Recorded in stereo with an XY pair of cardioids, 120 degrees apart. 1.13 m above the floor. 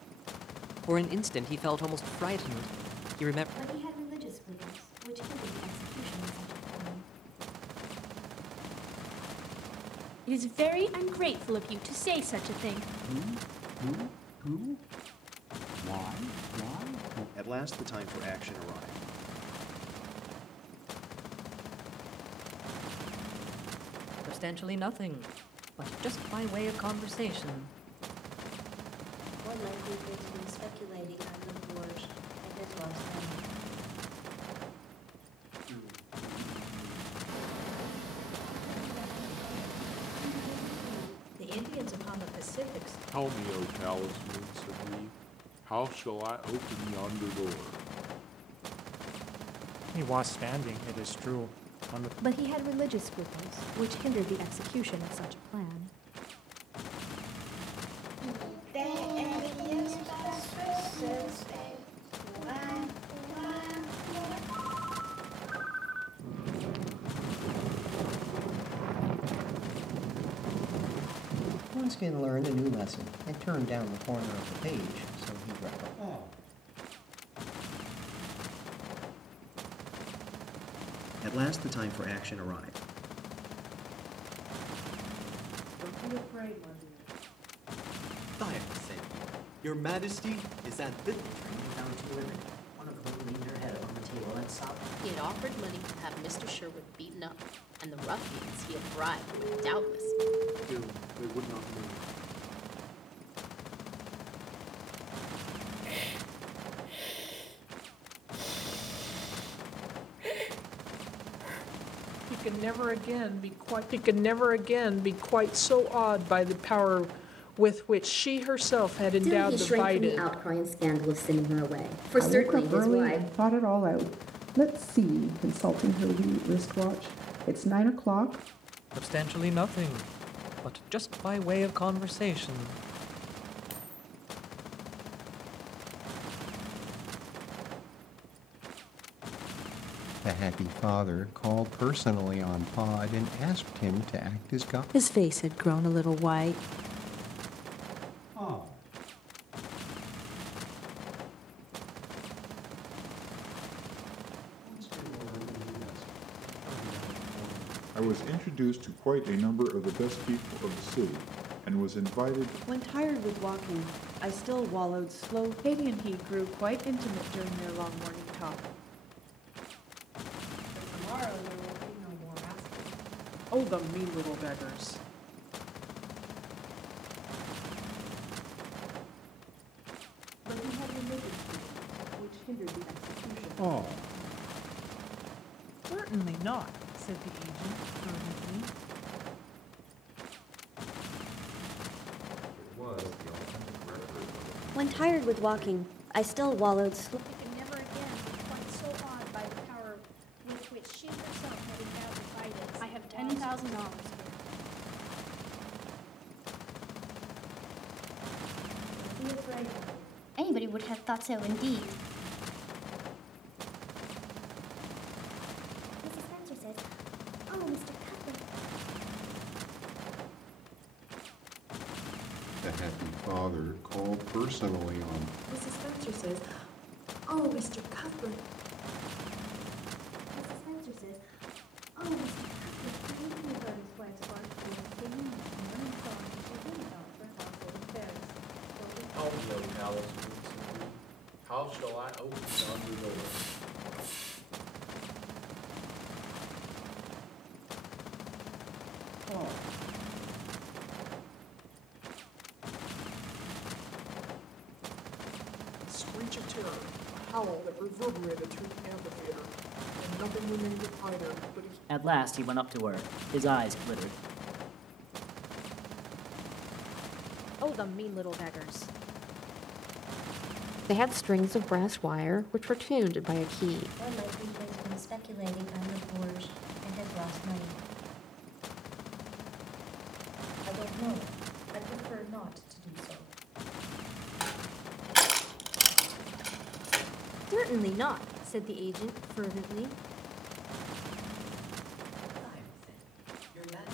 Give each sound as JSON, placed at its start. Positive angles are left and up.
{"t": 0.9, "sound": "a man speaking", "azimuth_deg": 30, "distance_m": 0.6}
{"t": 3.5, "sound": "a woman speaking", "azimuth_deg": -15, "distance_m": 6.0}
{"t": 10.3, "sound": "a woman speaking", "azimuth_deg": -60, "distance_m": 1.3}
{"t": 13.0, "sound": "a man speaking", "azimuth_deg": 10, "distance_m": 1.5}
{"t": 17.4, "sound": "a man speaking", "azimuth_deg": -20, "distance_m": 1.4}
{"t": 24.3, "sound": "a man speaking", "azimuth_deg": -30, "distance_m": 1.2}
{"t": 29.4, "sound": "a woman speaking", "azimuth_deg": -40, "distance_m": 6.0}
{"t": 35.7, "sound": "a man speaking", "azimuth_deg": -65, "distance_m": 3.0}
{"t": 37.3, "sound": "footsteps", "azimuth_deg": -65, "distance_m": 4.5}
{"t": 41.4, "sound": "a woman speaking", "azimuth_deg": -55, "distance_m": 3.5}
{"t": 43.1, "sound": "a man speaking", "azimuth_deg": 10, "distance_m": 0.7}
{"t": 49.9, "sound": "a man speaking", "azimuth_deg": -25, "distance_m": 0.7}
{"t": 52.2, "sound": "a woman speaking", "azimuth_deg": -70, "distance_m": 0.8}
{"t": 58.2, "sound": "singing", "azimuth_deg": -40, "distance_m": 1.3}
{"t": 64.5, "sound": "a ringtone", "azimuth_deg": -15, "distance_m": 2.5}
{"t": 66.2, "sound": "snoring", "azimuth_deg": -65, "distance_m": 0.6}
{"t": 71.7, "sound": "a man speaking", "azimuth_deg": -5, "distance_m": 1.9}
{"t": 76.0, "sound": "a man speaking", "azimuth_deg": -10, "distance_m": 6.5}
{"t": 81.2, "sound": "a man speaking", "azimuth_deg": 5, "distance_m": 2.5}
{"t": 85.8, "sound": "a woman speaking", "azimuth_deg": -40, "distance_m": 3.0}
{"t": 88.4, "sound": "a man speaking", "azimuth_deg": -20, "distance_m": 1.8}
{"t": 91.2, "sound": "a man speaking", "azimuth_deg": -60, "distance_m": 7.5}
{"t": 95.0, "sound": "a woman speaking", "azimuth_deg": -15, "distance_m": 2.0}
{"t": 99.3, "sound": "an alarm", "azimuth_deg": -70, "distance_m": 9.5}
{"t": 100.7, "sound": "a man speaking", "azimuth_deg": -25, "distance_m": 2.5}
{"t": 105.8, "sound": "a hiss", "azimuth_deg": -25, "distance_m": 4.0}
{"t": 112.3, "sound": "a woman speaking", "azimuth_deg": -55, "distance_m": 2.0}
{"t": 113.9, "sound": "a woman speaking", "azimuth_deg": 40, "distance_m": 0.7}
{"t": 119.2, "sound": "a woman speaking", "azimuth_deg": -5, "distance_m": 4.0}
{"t": 122.2, "sound": "a woman speaking", "azimuth_deg": -25, "distance_m": 1.3}
{"t": 128.9, "sound": "a man speaking", "azimuth_deg": 30, "distance_m": 0.8}
{"t": 133.7, "sound": "a dropped coin", "azimuth_deg": 5, "distance_m": 1.8}
{"t": 140.2, "sound": "a man speaking", "azimuth_deg": 50, "distance_m": 0.7}
{"t": 144.9, "sound": "a woman speaking", "azimuth_deg": 30, "distance_m": 0.6}
{"t": 148.3, "sound": "a man speaking", "azimuth_deg": -20, "distance_m": 7.5}
{"t": 154.6, "sound": "a man speaking", "azimuth_deg": -30, "distance_m": 8.5}
{"t": 157.9, "sound": "a man speaking", "azimuth_deg": -60, "distance_m": 1.1}
{"t": 162.7, "sound": "a woman speaking", "azimuth_deg": -25, "distance_m": 1.7}
{"t": 165.6, "sound": "a woman speaking", "azimuth_deg": -25, "distance_m": 1.4}
{"t": 170.8, "sound": "a woman speaking", "azimuth_deg": -40, "distance_m": 6.5}
{"t": 173.5, "sound": "a woman speaking", "azimuth_deg": -25, "distance_m": 1.5}
{"t": 180.4, "sound": "a woman speaking", "azimuth_deg": -45, "distance_m": 2.5}
{"t": 183.6, "sound": "a man speaking", "azimuth_deg": -30, "distance_m": 0.6}
{"t": 185.9, "sound": "a woman speaking", "azimuth_deg": 30, "distance_m": 0.9}
{"t": 192.6, "sound": "a man speaking", "azimuth_deg": -40, "distance_m": 9.0}
{"t": 194.8, "sound": "a woman speaking", "azimuth_deg": 0, "distance_m": 1.0}
{"t": 197.3, "sound": "a woman speaking", "azimuth_deg": -70, "distance_m": 2.5}
{"t": 202.8, "sound": "a woman speaking", "azimuth_deg": -20, "distance_m": 2.0}
{"t": 209.0, "sound": "a woman speaking", "azimuth_deg": -60, "distance_m": 8.5}
{"t": 210.4, "sound": "a woman speaking", "azimuth_deg": -5, "distance_m": 2.0}
{"t": 216.0, "sound": "a woman speaking", "azimuth_deg": -65, "distance_m": 2.0}
{"t": 222.6, "sound": "a man speaking", "azimuth_deg": -50, "distance_m": 2.5}
{"t": 225.5, "sound": "a woman speaking", "azimuth_deg": -10, "distance_m": 5.5}
{"t": 230.3, "sound": "a woman speaking", "azimuth_deg": -65, "distance_m": 10.0}
{"t": 233.0, "sound": "a woman speaking", "azimuth_deg": -55, "distance_m": 3.0}
{"t": 239.2, "sound": "a man speaking", "azimuth_deg": -55, "distance_m": 6.0}
{"t": 242.5, "sound": "a splash", "azimuth_deg": -20, "distance_m": 4.5}
{"t": 249.3, "sound": "a man speaking", "azimuth_deg": -60, "distance_m": 2.0}
{"t": 255.8, "sound": "a woman speaking", "azimuth_deg": -60, "distance_m": 3.5}
{"t": 261.9, "sound": "a man speaking", "azimuth_deg": -65, "distance_m": 1.5}
{"t": 267.6, "sound": "a woman speaking", "azimuth_deg": 45, "distance_m": 0.7}
{"t": 270.9, "sound": "a woman speaking", "azimuth_deg": 20, "distance_m": 0.8}
{"t": 274.0, "sound": "a woman speaking", "azimuth_deg": -25, "distance_m": 7.0}
{"t": 280.7, "sound": "a woman speaking", "azimuth_deg": -25, "distance_m": 6.5}
{"t": 284.4, "sound": "crushing", "azimuth_deg": -10, "distance_m": 3.5}
{"t": 287.5, "sound": "a woman speaking", "azimuth_deg": -5, "distance_m": 1.5}
{"t": 292.4, "sound": "a man speaking", "azimuth_deg": -45, "distance_m": 10.0}